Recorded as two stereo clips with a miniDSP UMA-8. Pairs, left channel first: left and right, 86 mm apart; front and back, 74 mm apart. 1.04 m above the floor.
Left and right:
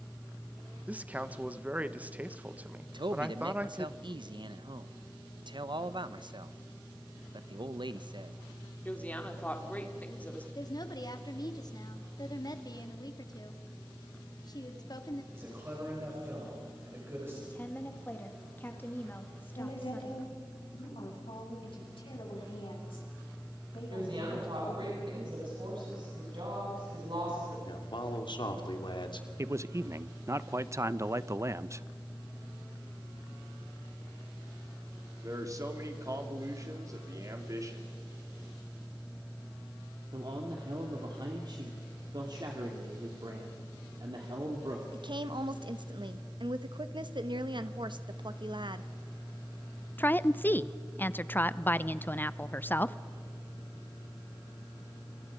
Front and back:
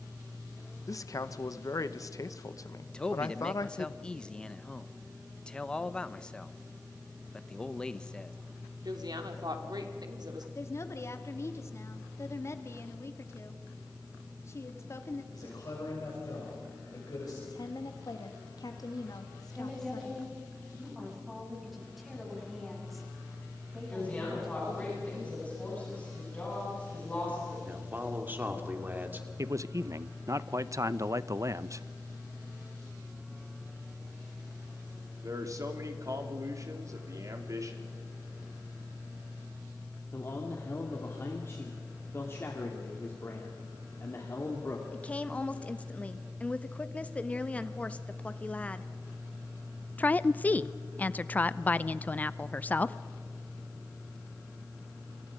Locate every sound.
0.9 s a man speaking: 20° right, 1.0 m
2.9 s a man speaking: 75° right, 0.7 m
8.8 s a woman speaking: 160° left, 3 m
10.6 s a woman speaking: 50° left, 2.0 m
15.3 s a man speaking: 30° right, 6.5 m
17.5 s a woman speaking: 25° left, 1.9 m
19.6 s a woman speaking: 90° left, 8 m
23.9 s a woman speaking: 70° right, 9.5 m
27.6 s a man speaking: 115° left, 2.5 m
29.4 s a man speaking: 140° right, 0.6 m
35.2 s a man speaking: 140° right, 3 m
40.1 s a man speaking: 55° right, 2.5 m
44.9 s a woman speaking: 70° right, 1.2 m
50.0 s a woman speaking: 45° left, 0.6 m